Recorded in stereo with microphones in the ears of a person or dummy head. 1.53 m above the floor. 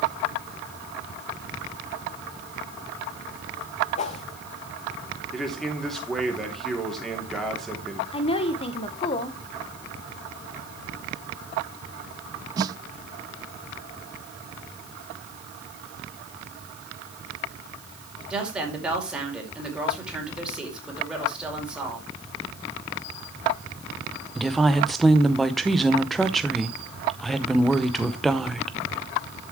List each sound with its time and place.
4.0 s a whoosh: 45° left (ahead or behind), 1.3 m
5.3 s a man speaking: centre (ahead or behind), 3 m
8.1 s a woman speaking: 30° left (ahead or behind), 1.7 m
12.6 s a snare drum: 20° right (ahead or behind), 0.6 m
18.3 s a woman speaking: 5° right (ahead or behind), 4.5 m
24.4 s a woman speaking: centre (ahead or behind), 0.7 m